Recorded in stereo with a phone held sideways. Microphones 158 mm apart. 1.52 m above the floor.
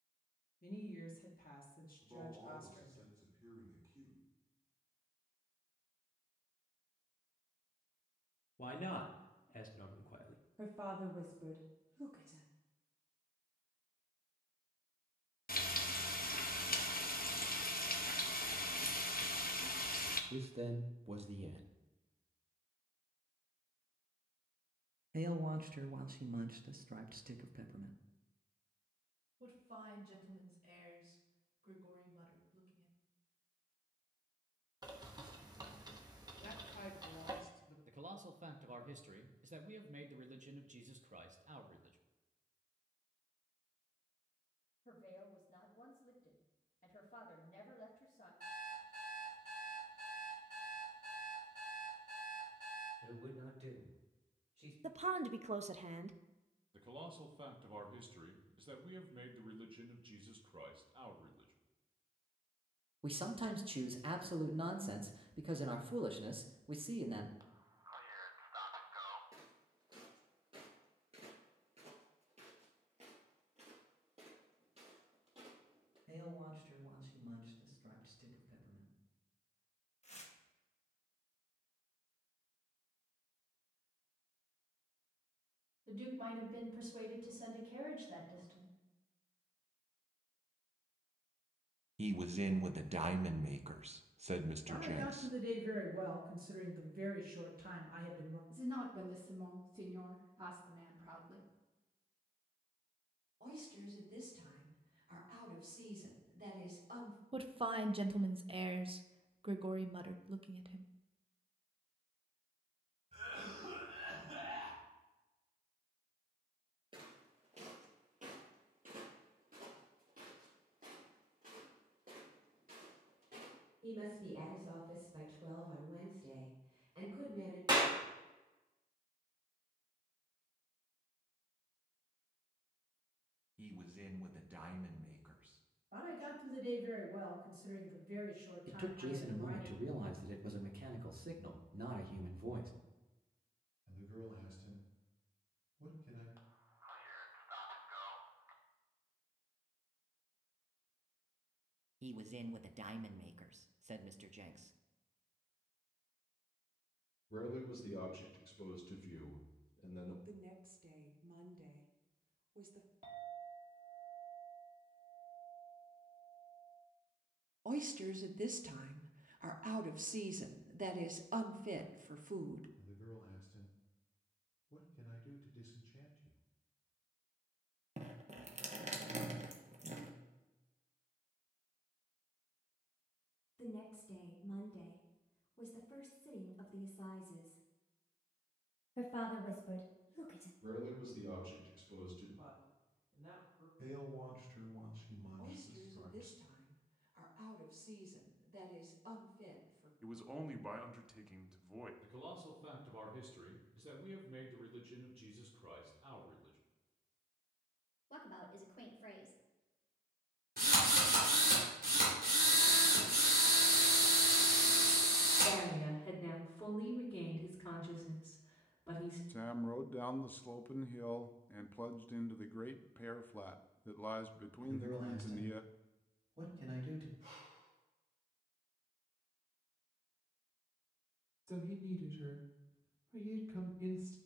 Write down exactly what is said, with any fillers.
Many years had passed since Judge Ostrich... sense of hearing acute. Why not? Asked Norman quietly. Her father whispered, "Look at him." This then was the end. Hale watched her while she munched a striped stick of peppermint. "What fine gentleman's airs," Grigori muttered, looking at him. That kite belongs to the... The colossal fact of our history is that we have made the religion of Jesus Christ our religion. Her veil was not once lifted, and her father never left her side. It would not do. She's... The pond be close at hand. The colossal fact of our history is that we have made the religion of Jesus Christ our religion. We sometimes choose absolute nonsense because in our foolishness we see in them... Hale watched her while she munched a striped stick of peppermint. The Duke might have been persuaded to send a carriage that distant. He was in with the diamond makers, said Mister Jenks. I got through the day very well, considering the very short time I had been working. C'est not bellissimo, Signor, asked the man proudly. Oysters at this time are out of season. That is, um... What fine gentleman's airs, Grigori muttered, looking at him. He must be at his office by twelve on Wednesday, and could manage... He was in with the diamond makers. But I got through the day very well, considering the very short time... It took Jason a moment to realize that it was a mechanical signal, not a human voice. And the girl asked him, "What can I..." Cleared, stop and go. He was in with the diamond makers, said Mister Jenks. Rarely was the object exposed to view, and then... The next day, Monday, was the... Oysters at this time are out of season, that is, unfit for food. And the girl asked him, "What can I do to disenchant you?" The next day, Monday, was the first sitting of the assizes. Her father whispered, "Look at him." Rarely was the object exposed to... But, and that her... Hale watched her while she munched the stripes. Oysters at this time are out of season, that is, unfit for... It was only by undertaking to void... The colossal fact of our history is that we have made the religion of Jesus Christ our religion. Walkabout is a quaint phrase. Arian had now fully regained his consciousness, but he's... Sam rode down the sloping hill and plunged into the great pear flat that lies between the Quintanilla... What can I do to... So he needed her, for he had come inst...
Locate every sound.
0.6 s a woman speaking: 65° left (ahead or behind), 1.4 m
2.0 s a man speaking: 25° right (ahead or behind), 2.5 m
8.6 s a man speaking: 60° left (ahead or behind), 1.0 m
10.6 s a woman speaking: 20° right (ahead or behind), 0.9 m
15.5 s frying: 65° left (ahead or behind), 0.7 m
20.3 s a man speaking: 40° right (ahead or behind), 0.8 m
25.1 s a man speaking: 65° right (ahead or behind), 0.7 m
29.4 s a woman speaking: 80° right, 3 m
34.8 s a bird: 25° right (ahead or behind), 0.9 m
36.4 s a woman speaking: 70° left (ahead or behind), 1.2 m
37.9 s a man speaking: 50° right (ahead or behind), 0.8 m
44.9 s a woman speaking: 55° left (ahead or behind), 1.8 m
48.4 s an alarm clock: 75° right (ahead or behind), 3.5 m
53.0 s a man speaking: 45° right (ahead or behind), 2.5 m
54.8 s a woman speaking: 45° right (ahead or behind), 0.5 m
56.7 s a man speaking: 35° right (ahead or behind), 1.0 m
63.0 s a man speaking: 35° right (ahead or behind), 0.8 m
67.4 s a man speaking: 20° right (ahead or behind), 0.8 m
69.3 s footsteps: 20° right (ahead or behind), 2 m; by 76.0 s 40° right (ahead or behind), 3.5 m
76.1 s a man speaking: 80° right, 2.5 m
80.0 s tearing paper: 45° left (ahead or behind), 0.9 m
85.9 s a woman speaking: 65° right (ahead or behind), 4 m
92.0 s a man speaking: 45° right (ahead or behind), 0.6 m
94.7 s a woman speaking: 65° right (ahead or behind), 1.3 m
98.5 s a woman speaking: 30° right (ahead or behind), 1.6 m
103.4 s a woman speaking: 75° right (ahead or behind), 4 m
107.3 s a woman speaking: 35° right (ahead or behind), 0.6 m
113.1 s a cough: 45° right (ahead or behind), 4 m
116.9 s footsteps: 30° right (ahead or behind), 1.8 m; by 123.5 s 65° right (ahead or behind), 6.5 m
123.8 s a woman speaking: 40° right (ahead or behind), 3.5 m
127.7 s a clap: 25° right (ahead or behind), 1.7 m
133.6 s a man speaking: 10° right (ahead or behind), 1.1 m
135.9 s a woman speaking: 80° right, 4 m
138.7 s a man speaking: 70° right (ahead or behind), 1.3 m
143.9 s a man speaking: 80° right, 4 m
146.4 s a man speaking: 15° right (ahead or behind), 1.5 m
152.0 s a man speaking: 45° right (ahead or behind), 0.6 m
157.3 s a man speaking: 80° left, 1.8 m
160.2 s a woman speaking: 65° right (ahead or behind), 1.2 m
163.0 s a clink: 55° right (ahead or behind), 2 m
167.7 s a woman speaking: 55° right (ahead or behind), 0.8 m
172.8 s a man speaking: 45° left (ahead or behind), 1.1 m
178.0 s dripping: 45° right (ahead or behind), 0.9 m
183.6 s a woman speaking: 40° left (ahead or behind), 2.5 m
189.0 s a woman speaking: 40° left (ahead or behind), 0.9 m
190.6 s a man speaking: 65° right (ahead or behind), 4 m
192.4 s a woman speaking: 60° right (ahead or behind), 3.5 m
193.8 s a man speaking: 70° right (ahead or behind), 2 m
195.4 s a woman speaking: 70° right (ahead or behind), 2.5 m
200.0 s a man speaking: 5° right (ahead or behind), 0.9 m
202.0 s a man speaking: 40° right (ahead or behind), 1.4 m
208.1 s a woman speaking: 60° left (ahead or behind), 2.0 m
210.6 s a drill: 75° right (ahead or behind), 3 m
215.4 s a woman speaking: 20° left (ahead or behind), 3 m
219.3 s a man speaking: 10° left (ahead or behind), 0.5 m
224.6 s a man speaking: 40° right (ahead or behind), 3 m
227.2 s breathing: 50° right (ahead or behind), 3.5 m
231.5 s a woman speaking: 20° right (ahead or behind), 2.5 m